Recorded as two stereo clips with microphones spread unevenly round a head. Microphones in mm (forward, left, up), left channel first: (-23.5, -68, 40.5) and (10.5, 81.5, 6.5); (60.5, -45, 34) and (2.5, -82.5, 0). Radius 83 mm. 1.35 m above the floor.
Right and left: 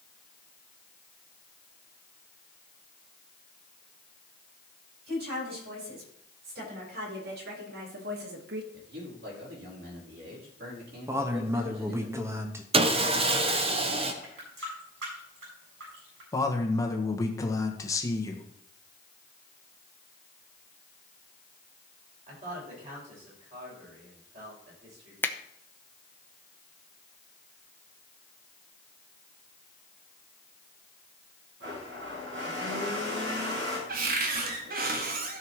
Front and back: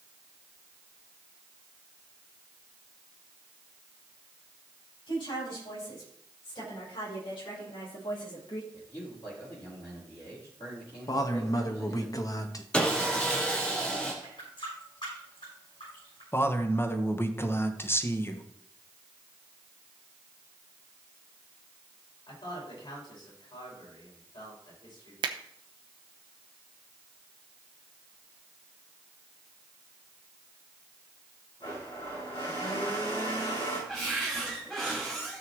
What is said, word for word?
Two childish voices. Stepan Arkadyevitch recognized the voices of Greek. You, like other young men of the age, burned the candle. Father and mother will be glad to. Father and mother will be glad to see you. I thought of the Countess of Carbury and felt that history.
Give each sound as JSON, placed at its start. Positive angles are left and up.
{"t": 5.1, "sound": "a woman speaking", "azimuth_deg": 50, "distance_m": 7.0}
{"t": 8.7, "sound": "a man speaking", "azimuth_deg": 95, "distance_m": 4.5}
{"t": 11.1, "sound": "a man speaking", "azimuth_deg": 0, "distance_m": 1.5}
{"t": 12.7, "sound": "sawing", "azimuth_deg": 125, "distance_m": 1.1}
{"t": 14.2, "sound": "a running tap", "azimuth_deg": 75, "distance_m": 6.5}
{"t": 16.3, "sound": "a man speaking", "azimuth_deg": -30, "distance_m": 1.5}
{"t": 22.3, "sound": "a man speaking", "azimuth_deg": 30, "distance_m": 7.0}
{"t": 25.2, "sound": "a finger snap", "azimuth_deg": 180, "distance_m": 0.7}
{"t": 31.6, "sound": "a blender", "azimuth_deg": 60, "distance_m": 6.5}
{"t": 33.9, "sound": "a cupboard door", "azimuth_deg": 115, "distance_m": 1.3}